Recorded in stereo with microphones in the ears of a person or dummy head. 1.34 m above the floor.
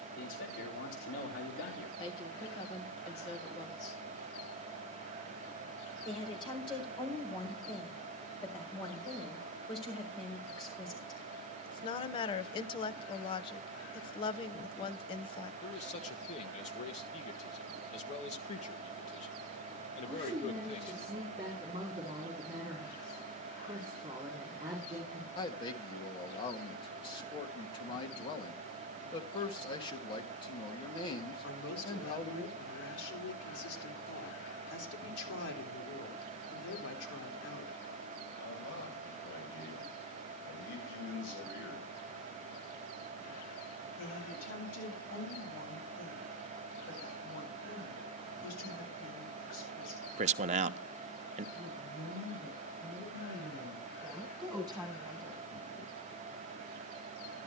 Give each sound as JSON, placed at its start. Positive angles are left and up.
{"t": 0.2, "sound": "a man speaking", "side_deg": 65, "distance_m": 3.0}
{"t": 2.0, "sound": "a woman speaking", "side_deg": 30, "distance_m": 3.0}
{"t": 6.0, "sound": "a woman speaking", "side_deg": 30, "distance_m": 5.0}
{"t": 11.7, "sound": "a woman speaking", "side_deg": 25, "distance_m": 0.9}
{"t": 15.6, "sound": "a man speaking", "side_deg": 40, "distance_m": 1.4}
{"t": 20.1, "sound": "a woman speaking", "side_deg": -15, "distance_m": 4.0}
{"t": 25.4, "sound": "a man speaking", "side_deg": 30, "distance_m": 1.6}
{"t": 31.4, "sound": "a man speaking", "side_deg": 75, "distance_m": 3.5}
{"t": 38.4, "sound": "a man speaking", "side_deg": 70, "distance_m": 9.0}
{"t": 44.0, "sound": "a woman speaking", "side_deg": 55, "distance_m": 9.0}
{"t": 50.2, "sound": "a man speaking", "side_deg": -45, "distance_m": 0.7}
{"t": 51.5, "sound": "a woman speaking", "side_deg": 90, "distance_m": 6.5}
{"t": 54.0, "sound": "a woman speaking", "side_deg": -10, "distance_m": 8.5}